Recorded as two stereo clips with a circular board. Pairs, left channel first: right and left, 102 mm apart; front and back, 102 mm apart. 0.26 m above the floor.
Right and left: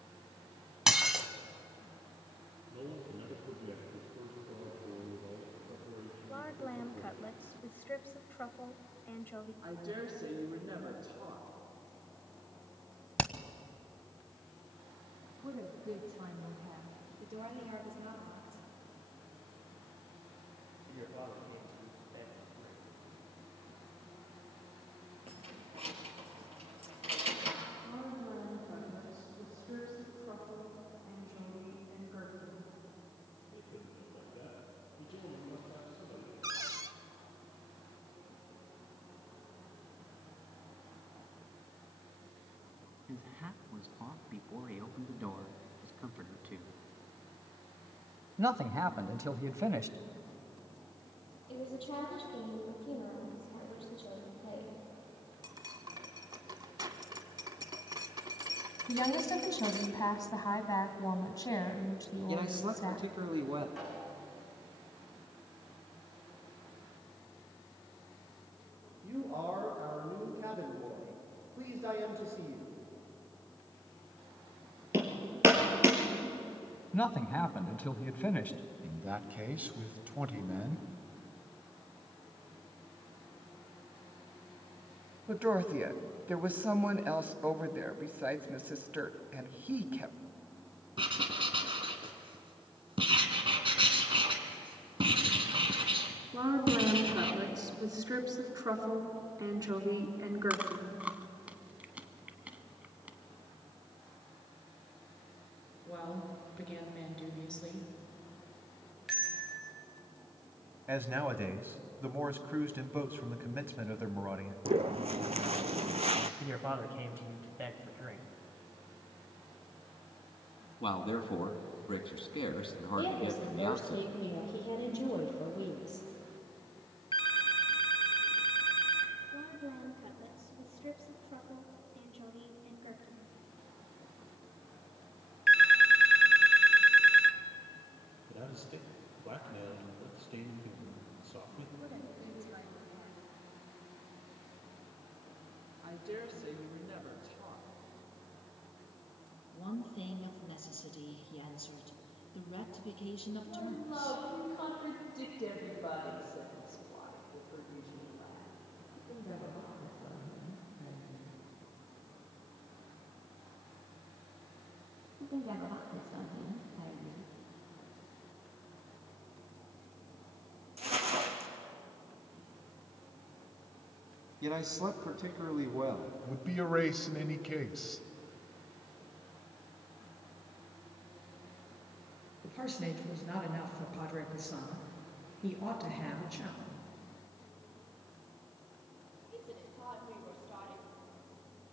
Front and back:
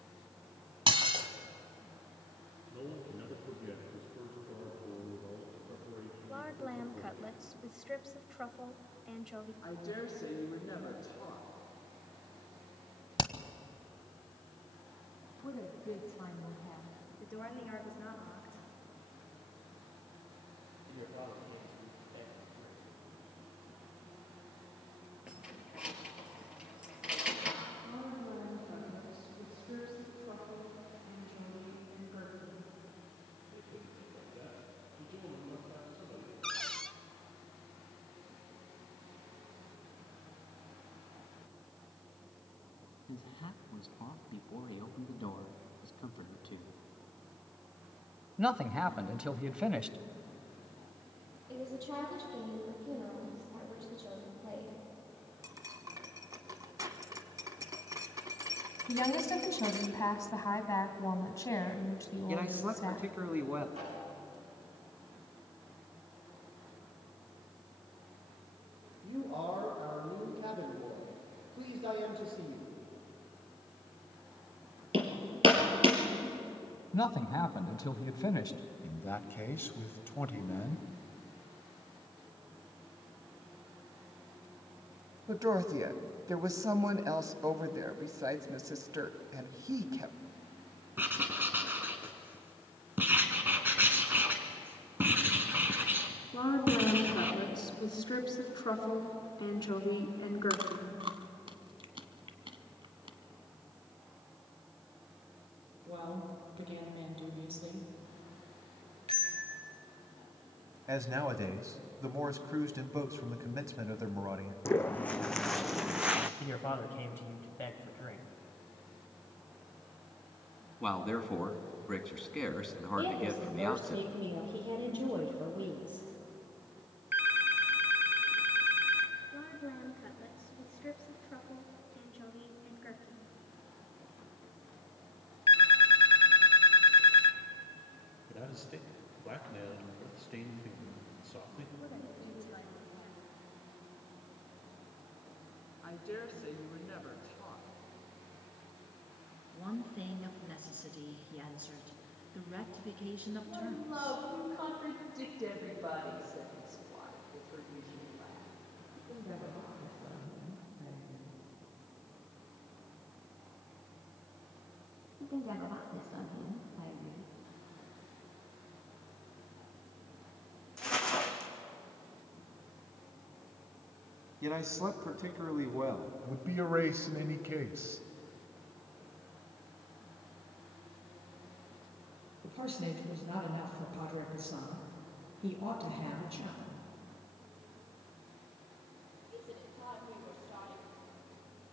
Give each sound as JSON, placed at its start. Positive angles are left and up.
{"t": 0.9, "sound": "dishes clattering", "azimuth_deg": 175, "distance_m": 1.5}
{"t": 2.7, "sound": "a man speaking", "azimuth_deg": 115, "distance_m": 4.5}
{"t": 6.3, "sound": "a woman speaking", "azimuth_deg": -110, "distance_m": 1.0}
{"t": 9.6, "sound": "a woman speaking", "azimuth_deg": 50, "distance_m": 4.0}
{"t": 13.2, "sound": "hammering", "azimuth_deg": -15, "distance_m": 1.1}
{"t": 15.4, "sound": "a woman speaking", "azimuth_deg": 60, "distance_m": 1.9}
{"t": 17.2, "sound": "a woman speaking", "azimuth_deg": 75, "distance_m": 4.0}
{"t": 20.9, "sound": "a man speaking", "azimuth_deg": 140, "distance_m": 5.0}
{"t": 25.3, "sound": "keys jangling", "azimuth_deg": 100, "distance_m": 3.0}
{"t": 27.8, "sound": "a woman speaking", "azimuth_deg": 145, "distance_m": 10.0}
{"t": 33.5, "sound": "a man speaking", "azimuth_deg": -135, "distance_m": 6.0}
{"t": 36.4, "sound": "a cupboard door", "azimuth_deg": 80, "distance_m": 0.8}
{"t": 43.1, "sound": "a man speaking", "azimuth_deg": 20, "distance_m": 1.7}
{"t": 48.4, "sound": "a man speaking", "azimuth_deg": 110, "distance_m": 1.0}
{"t": 51.5, "sound": "a woman speaking", "azimuth_deg": -125, "distance_m": 9.5}
{"t": 55.4, "sound": "cutlery clinking", "azimuth_deg": 130, "distance_m": 1.3}
{"t": 58.9, "sound": "a woman speaking", "azimuth_deg": -50, "distance_m": 2.5}
{"t": 62.3, "sound": "a man speaking", "azimuth_deg": 110, "distance_m": 2.0}
{"t": 63.8, "sound": "a snare drum", "azimuth_deg": 180, "distance_m": 8.5}
{"t": 69.0, "sound": "a man speaking", "azimuth_deg": 150, "distance_m": 6.0}
{"t": 74.9, "sound": "hammering", "azimuth_deg": 155, "distance_m": 3.5}
{"t": 76.9, "sound": "a man speaking", "azimuth_deg": -25, "distance_m": 1.2}
{"t": 78.8, "sound": "a man speaking", "azimuth_deg": 35, "distance_m": 1.4}
{"t": 85.3, "sound": "a woman speaking", "azimuth_deg": 155, "distance_m": 1.2}
{"t": 91.0, "sound": "writing", "azimuth_deg": 110, "distance_m": 2.5}
{"t": 96.3, "sound": "a woman speaking", "azimuth_deg": 40, "distance_m": 3.5}
{"t": 100.5, "sound": "chewing", "azimuth_deg": 165, "distance_m": 1.2}
{"t": 105.9, "sound": "a woman speaking", "azimuth_deg": -170, "distance_m": 5.0}
{"t": 109.1, "sound": "a bell", "azimuth_deg": 175, "distance_m": 7.0}
{"t": 110.9, "sound": "a man speaking", "azimuth_deg": 145, "distance_m": 1.5}
{"t": 114.7, "sound": "footsteps", "azimuth_deg": 65, "distance_m": 1.1}
{"t": 116.4, "sound": "a man speaking", "azimuth_deg": 45, "distance_m": 1.9}
{"t": 120.8, "sound": "a man speaking", "azimuth_deg": -85, "distance_m": 2.0}
{"t": 123.0, "sound": "a woman speaking", "azimuth_deg": -140, "distance_m": 5.5}
{"t": 127.1, "sound": "a phone ringing", "azimuth_deg": -110, "distance_m": 1.7}
{"t": 129.3, "sound": "a woman speaking", "azimuth_deg": 75, "distance_m": 3.0}
{"t": 135.5, "sound": "a phone ringing", "azimuth_deg": 10, "distance_m": 1.1}
{"t": 138.3, "sound": "a man speaking", "azimuth_deg": 90, "distance_m": 5.0}
{"t": 141.8, "sound": "a woman speaking", "azimuth_deg": 45, "distance_m": 5.5}
{"t": 145.8, "sound": "a woman speaking", "azimuth_deg": 75, "distance_m": 3.0}
{"t": 149.5, "sound": "a woman speaking", "azimuth_deg": -105, "distance_m": 3.0}
{"t": 153.4, "sound": "a woman speaking", "azimuth_deg": -130, "distance_m": 9.0}
{"t": 159.0, "sound": "a woman speaking", "azimuth_deg": -135, "distance_m": 4.0}
{"t": 165.2, "sound": "a woman speaking", "azimuth_deg": 125, "distance_m": 2.5}
{"t": 170.8, "sound": "crumpling", "azimuth_deg": 80, "distance_m": 3.0}
{"t": 174.4, "sound": "a man speaking", "azimuth_deg": 125, "distance_m": 2.0}
{"t": 176.2, "sound": "a man speaking", "azimuth_deg": -175, "distance_m": 1.2}
{"t": 182.4, "sound": "a man speaking", "azimuth_deg": 180, "distance_m": 5.5}
{"t": 189.3, "sound": "a woman speaking", "azimuth_deg": 170, "distance_m": 7.0}